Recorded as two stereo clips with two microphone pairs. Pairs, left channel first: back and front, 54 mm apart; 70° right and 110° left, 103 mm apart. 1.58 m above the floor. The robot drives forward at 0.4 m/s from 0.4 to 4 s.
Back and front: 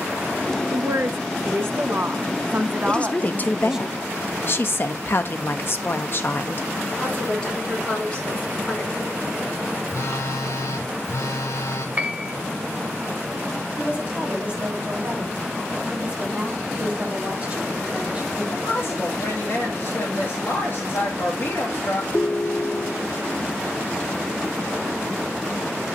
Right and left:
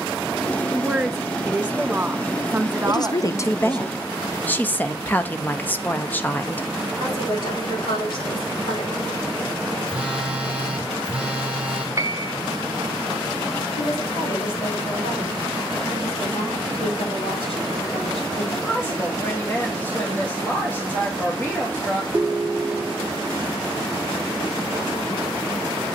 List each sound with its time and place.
0.7 s a woman speaking: 25° left, 1.6 m; by 3.9 s 80° left, 0.8 m
2.9 s a woman speaking: 110° right, 0.6 m; by 6.7 s 140° right, 0.9 m
7.0 s a woman speaking: 105° right, 7 m
9.9 s a phone buzzing: 170° right, 1.8 m
12.0 s a piano: 55° left, 0.7 m
13.8 s a woman speaking: 65° right, 5 m
18.5 s a woman speaking: 140° right, 2.5 m
22.1 s a ringtone: 175° left, 0.6 m